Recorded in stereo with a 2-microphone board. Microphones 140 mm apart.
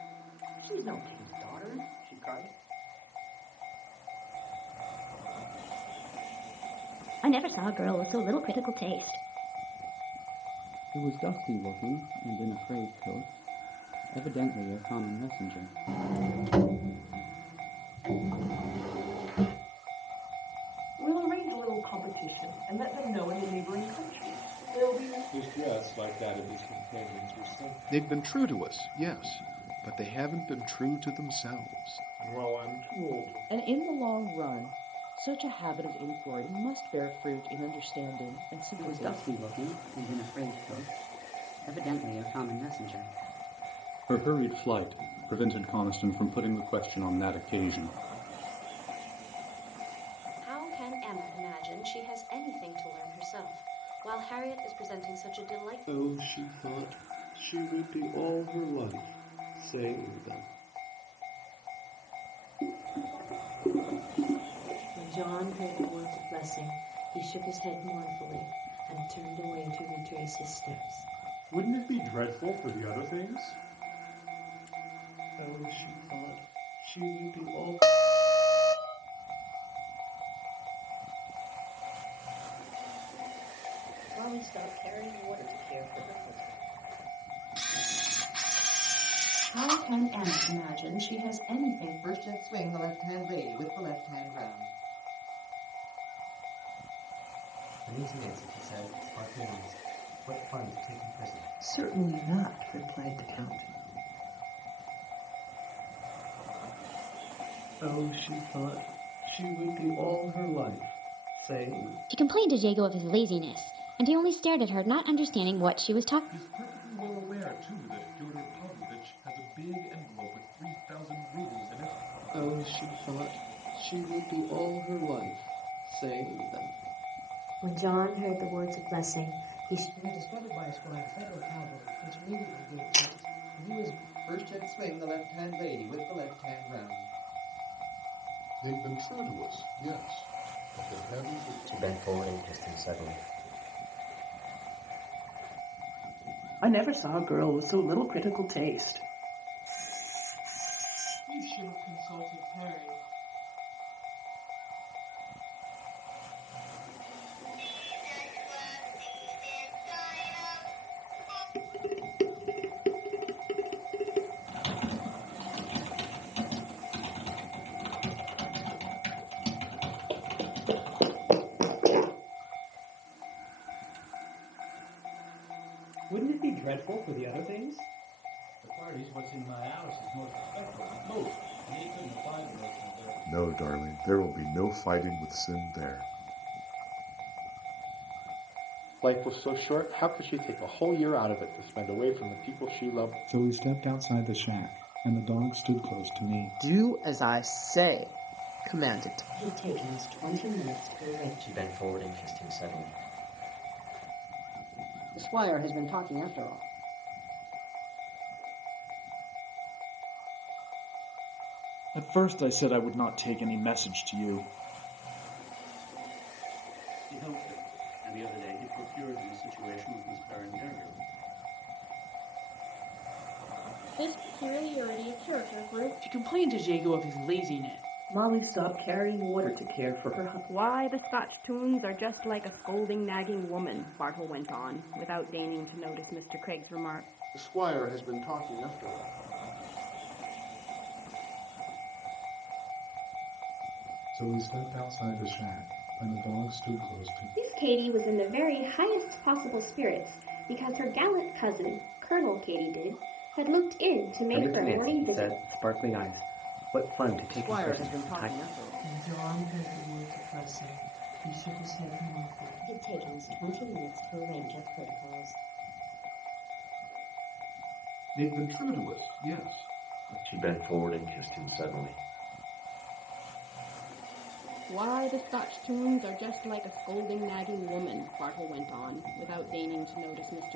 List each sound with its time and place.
0.6 s a man speaking: 10° right (ahead or behind), 2.5 m
7.2 s a woman speaking: 10° left (ahead or behind), 0.9 m
10.9 s a man speaking: 40° left (ahead or behind), 0.6 m
15.9 s a sliding door: centre (ahead or behind), 4.5 m
21.0 s a woman speaking: 10° left (ahead or behind), 5 m
25.3 s a man speaking: 55° left (ahead or behind), 2.0 m
27.9 s a man speaking: 5° left (ahead or behind), 0.6 m
32.2 s a man speaking: 15° right (ahead or behind), 2.5 m
33.5 s a woman speaking: 40° right (ahead or behind), 0.9 m
38.8 s a man speaking: 5° right (ahead or behind), 2.0 m
44.1 s a man speaking: 40° left (ahead or behind), 0.8 m
50.4 s a woman speaking: 5° right (ahead or behind), 2.5 m
55.9 s a woman speaking: 65° left (ahead or behind), 1.6 m
62.6 s boiling: 15° left (ahead or behind), 1.0 m
65.0 s a woman speaking: 5° right (ahead or behind), 2.5 m
71.5 s a man speaking: 30° left (ahead or behind), 1.8 m
75.4 s a woman speaking: 70° left (ahead or behind), 2.5 m
77.8 s an alarm: 30° left (ahead or behind), 0.6 m
84.1 s a woman speaking: 65° right (ahead or behind), 1.8 m
87.6 s a camera shutter: 5° right (ahead or behind), 1.9 m
89.5 s a woman speaking: 30° right (ahead or behind), 5 m
92.0 s a woman speaking: 30° left (ahead or behind), 5 m
97.9 s a man speaking: 20° right (ahead or behind), 3 m
101.6 s a woman speaking: 25° left (ahead or behind), 1.7 m
107.8 s a woman speaking: 10° right (ahead or behind), 3 m
112.1 s a woman speaking: 35° right (ahead or behind), 0.5 m
116.3 s a man speaking: 5° right (ahead or behind), 5.5 m
122.3 s a woman speaking: 35° right (ahead or behind), 1.9 m
127.6 s a woman speaking: 25° right (ahead or behind), 2.5 m
130.0 s a man speaking: 30° left (ahead or behind), 4.5 m
132.9 s a camera shutter: 60° left (ahead or behind), 1.7 m
134.3 s a woman speaking: 30° right (ahead or behind), 5 m
138.6 s a man speaking: 30° right (ahead or behind), 2 m
141.7 s a man speaking: 25° right (ahead or behind), 2.5 m
146.6 s a woman speaking: 20° right (ahead or behind), 1.4 m
149.7 s a camera shutter: 20° right (ahead or behind), 3 m
151.3 s a woman speaking: 25° right (ahead or behind), 6.5 m
157.6 s singing: centre (ahead or behind), 4 m
161.6 s dishes clattering: 70° left (ahead or behind), 0.8 m
164.5 s typing on a keyboard: 45° left (ahead or behind), 4 m
170.1 s running footsteps: 45° right (ahead or behind), 1.1 m; by 172.1 s 60° right (ahead or behind), 2 m
176.1 s a man speaking: 55° right (ahead or behind), 1.2 m
178.6 s a man speaking: 40° left (ahead or behind), 3.5 m
183.3 s a man speaking: 25° left (ahead or behind), 0.9 m
189.0 s a man speaking: 40° left (ahead or behind), 1.3 m
193.3 s a man speaking: 55° right (ahead or behind), 0.9 m
196.6 s a woman speaking: 25° right (ahead or behind), 0.7 m
199.3 s a woman speaking: 60° right (ahead or behind), 2 m
201.4 s a man speaking: centre (ahead or behind), 3.5 m
205.2 s a man speaking: 35° right (ahead or behind), 1.0 m
211.9 s a man speaking: 45° left (ahead or behind), 0.8 m
217.1 s a man speaking: centre (ahead or behind), 5 m
224.0 s a woman speaking: 40° left (ahead or behind), 1.4 m
226.0 s a woman speaking: centre (ahead or behind), 1.7 m
228.1 s a woman speaking: 15° right (ahead or behind), 1.5 m
230.5 s a woman speaking: 10° left (ahead or behind), 0.8 m
237.3 s a man speaking: 5° left (ahead or behind), 2 m
244.1 s a man speaking: 30° right (ahead or behind), 4 m
247.4 s a woman speaking: 65° right (ahead or behind), 1.6 m
254.3 s a man speaking: 10° left (ahead or behind), 1.4 m
257.3 s a man speaking: 5° left (ahead or behind), 1.0 m
258.8 s a woman speaking: 30° left (ahead or behind), 5.5 m
262.6 s a woman speaking: 50° left (ahead or behind), 2.5 m
268.1 s a man speaking: 10° right (ahead or behind), 6 m
270.2 s a man speaking: 10° left (ahead or behind), 3.5 m
274.7 s a woman speaking: 40° right (ahead or behind), 0.9 m